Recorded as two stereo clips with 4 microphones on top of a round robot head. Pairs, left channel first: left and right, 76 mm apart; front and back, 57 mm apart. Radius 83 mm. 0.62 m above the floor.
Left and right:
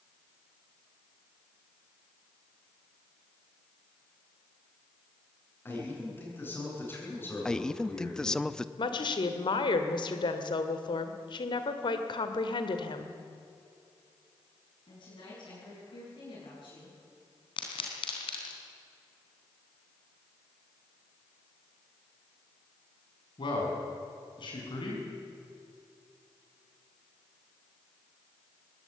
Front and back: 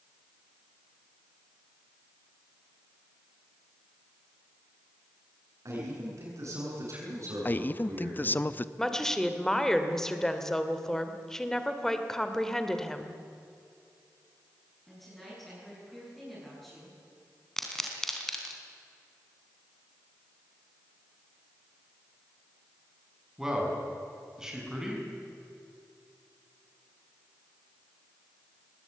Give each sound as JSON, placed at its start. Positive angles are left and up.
{"t": 5.7, "sound": "a man speaking", "azimuth_deg": 150, "distance_m": 8.5}
{"t": 7.5, "sound": "a man speaking", "azimuth_deg": 15, "distance_m": 0.7}
{"t": 8.8, "sound": "a woman speaking", "azimuth_deg": 80, "distance_m": 2.0}
{"t": 14.9, "sound": "a woman speaking", "azimuth_deg": 85, "distance_m": 9.0}
{"t": 17.6, "sound": "a pop", "azimuth_deg": 80, "distance_m": 3.5}
{"t": 23.4, "sound": "a man speaking", "azimuth_deg": 100, "distance_m": 7.0}